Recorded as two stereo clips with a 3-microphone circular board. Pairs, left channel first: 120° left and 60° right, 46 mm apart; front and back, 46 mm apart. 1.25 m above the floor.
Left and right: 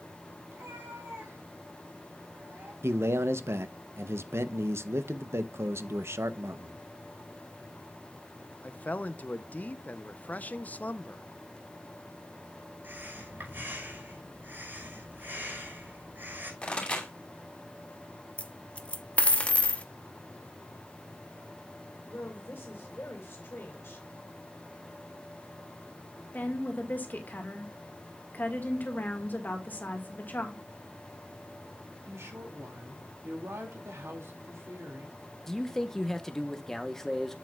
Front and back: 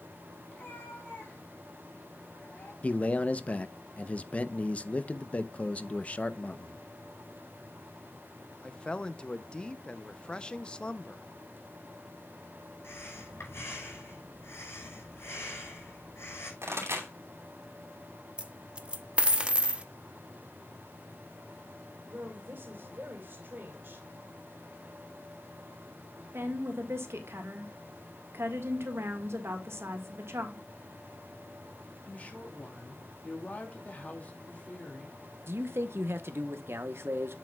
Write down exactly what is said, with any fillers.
He lay on his back, and his bent knees lifted the bedclothes into a sharp mountain. I fell into a deep and refreshing slumber. Well, this is very strange. Then, with a biscuit cutter, cut it into rounds about the size of a chalk. In a short while, he arrived at the house of the fairy. Do you think you have to do with galley slaves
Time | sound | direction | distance
0.5 | a cat meowing | 50° right | 5 m
2.8 | a man speaking | 60° right | 0.7 m
8.6 | a man speaking | 65° left | 0.6 m
12.8 | breathing | 20° right | 5.5 m
16.6 | a pop | 175° right | 2.5 m
18.4 | a dropped coin | 140° left | 0.7 m
22.1 | a woman speaking | 150° left | 2 m
26.3 | a woman speaking | 165° left | 1.7 m
32.0 | a woman speaking | 55° right | 2.5 m
35.5 | a man speaking | 160° right | 1.0 m